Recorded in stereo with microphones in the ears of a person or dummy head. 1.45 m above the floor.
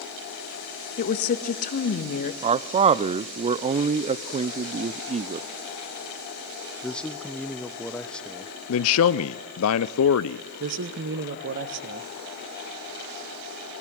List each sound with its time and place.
1.0 s a woman speaking: 45° left (ahead or behind), 1.4 m
2.4 s a man speaking: 35° right (ahead or behind), 0.5 m
6.8 s a man speaking: centre (ahead or behind), 0.9 m
8.7 s a man speaking: 75° left (ahead or behind), 0.6 m
10.6 s a man speaking: 55° right (ahead or behind), 1.1 m